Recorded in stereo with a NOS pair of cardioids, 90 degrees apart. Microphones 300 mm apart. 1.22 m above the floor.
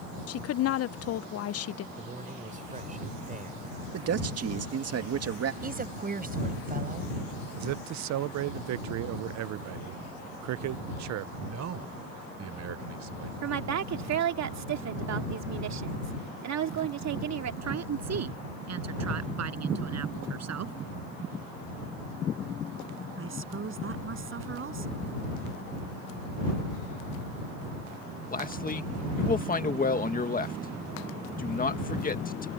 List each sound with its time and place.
0.3 s a woman speaking: 55° left
1.9 s a man speaking: 25° right
3.9 s a man speaking: 55° right
5.6 s a woman speaking: 30° right
7.6 s a man speaking: 65° right
11.4 s a man speaking: 55° right
13.4 s a woman speaking: 60° right
17.6 s a woman speaking: 60° right
23.2 s a woman speaking: 40° right
28.3 s a man speaking: 30° left